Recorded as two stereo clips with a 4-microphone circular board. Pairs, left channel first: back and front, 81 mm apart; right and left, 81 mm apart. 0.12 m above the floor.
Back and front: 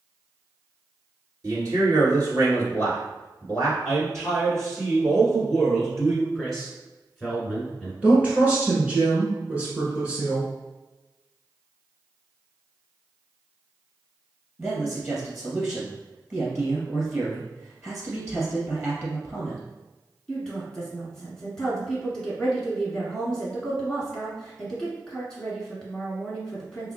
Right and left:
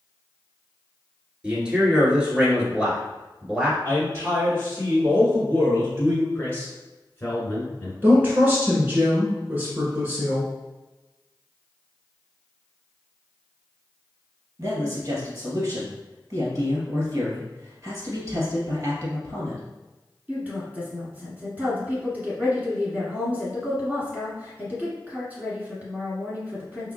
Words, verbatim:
The interior of this ring was black. Black. I am tired of seeing all the world doing Chris Feldman and... Don't trust him, Jim, whispered Lucille. Then the suggested solution, the idea or theory, has to be tested by acting upon it. You drop this nonsense and tell the people to get ready to leave their homes and to go to Moscow and to get carts ready for tomorrow morning for the Prince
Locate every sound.
1.4 s a man speaking: 10° left, 1.9 m
3.9 s a man speaking: 35° left, 1.7 m
6.3 s a man speaking: 100° right, 1.2 m
8.0 s a woman speaking: 50° left, 1.1 m
14.6 s a man speaking: 45° left, 1.9 m
20.3 s a woman speaking: 110° left, 1.4 m